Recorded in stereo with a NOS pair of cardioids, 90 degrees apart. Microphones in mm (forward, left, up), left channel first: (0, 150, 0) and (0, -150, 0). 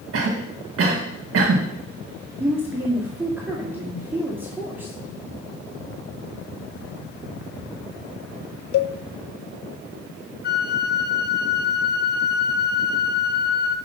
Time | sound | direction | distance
0.1 | a cough | 50° right | 1.6 m
2.4 | a woman speaking | 5° right | 2 m
8.7 | a cowbell | 70° left | 0.7 m
10.4 | a flute | 35° left | 0.8 m